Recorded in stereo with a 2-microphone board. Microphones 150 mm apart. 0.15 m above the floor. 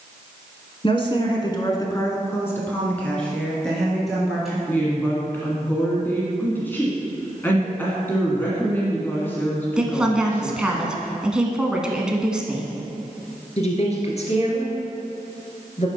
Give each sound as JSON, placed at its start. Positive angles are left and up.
{"t": 0.8, "sound": "a woman speaking", "side_deg": 40, "distance_m": 1.3}
{"t": 4.7, "sound": "a woman speaking", "side_deg": 15, "distance_m": 1.7}
{"t": 9.8, "sound": "a woman speaking", "side_deg": -5, "distance_m": 1.1}
{"t": 13.6, "sound": "a woman speaking", "side_deg": 50, "distance_m": 2.0}